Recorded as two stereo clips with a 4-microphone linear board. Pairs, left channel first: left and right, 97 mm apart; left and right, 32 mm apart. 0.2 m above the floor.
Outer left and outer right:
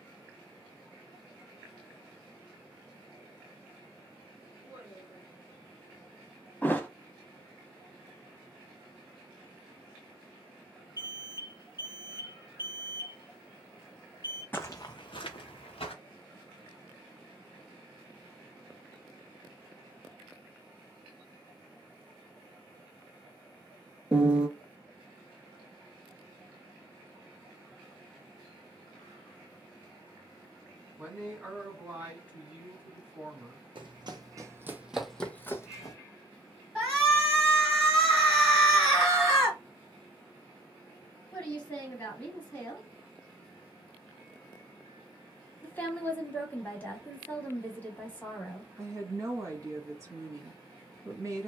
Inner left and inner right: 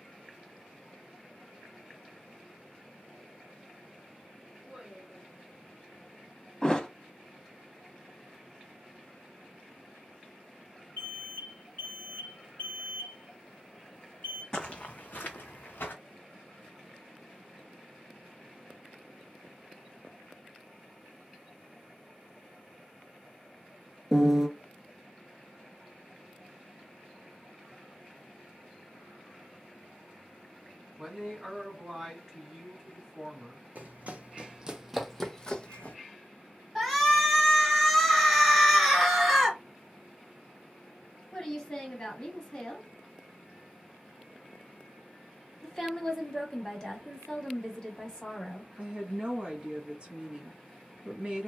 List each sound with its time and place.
4.6 s a woman speaking: 20° right (ahead or behind), 1.4 m
6.6 s a thud: 20° left (ahead or behind), 0.5 m
11.0 s an alarm: 45° left (ahead or behind), 1.3 m
14.5 s footsteps: 20° left (ahead or behind), 0.6 m; by 15.9 s 85° left, 1.2 m
24.1 s a piano: 10° right (ahead or behind), 0.6 m
31.0 s a man speaking: 15° right (ahead or behind), 1.5 m
33.8 s running footsteps: 55° right (ahead or behind), 0.8 m; by 36.0 s 40° left (ahead or behind), 0.7 m
36.8 s a shout: centre (ahead or behind), 1.5 m
41.3 s a woman speaking: 15° left (ahead or behind), 1.0 m
45.6 s a woman speaking: 20° left (ahead or behind), 1.0 m
48.8 s a woman speaking: 35° right (ahead or behind), 1.2 m